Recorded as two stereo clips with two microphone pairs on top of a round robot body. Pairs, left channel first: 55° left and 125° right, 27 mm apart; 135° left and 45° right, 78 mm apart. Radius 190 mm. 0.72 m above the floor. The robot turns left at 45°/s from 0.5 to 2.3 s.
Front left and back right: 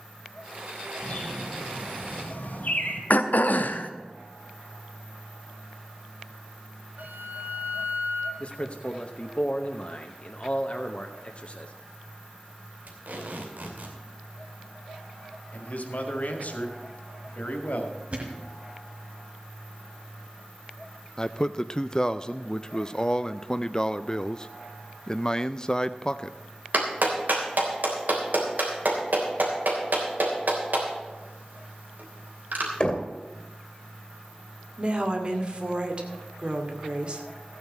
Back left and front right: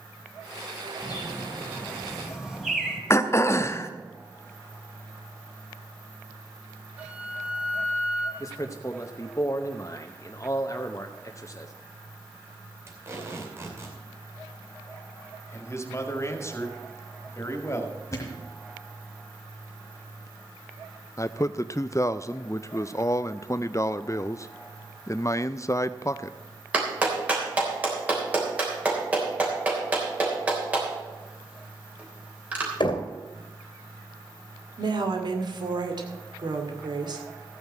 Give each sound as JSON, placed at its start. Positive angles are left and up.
{"t": 1.0, "sound": "a bird", "azimuth_deg": 95, "distance_m": 3.0}
{"t": 3.1, "sound": "throat clearing", "azimuth_deg": 75, "distance_m": 0.8}
{"t": 7.0, "sound": "a flute", "azimuth_deg": -120, "distance_m": 1.7}
{"t": 8.4, "sound": "a man speaking", "azimuth_deg": 85, "distance_m": 1.1}
{"t": 12.9, "sound": "tape being pulled", "azimuth_deg": -105, "distance_m": 2.5}
{"t": 15.5, "sound": "a man speaking", "azimuth_deg": 80, "distance_m": 2.0}
{"t": 18.1, "sound": "a thud", "azimuth_deg": -170, "distance_m": 1.5}
{"t": 21.2, "sound": "a man speaking", "azimuth_deg": 100, "distance_m": 0.5}
{"t": 26.7, "sound": "a clap", "azimuth_deg": -120, "distance_m": 3.5}
{"t": 32.8, "sound": "knocking", "azimuth_deg": 120, "distance_m": 1.8}
{"t": 34.8, "sound": "a woman speaking", "azimuth_deg": -70, "distance_m": 2.5}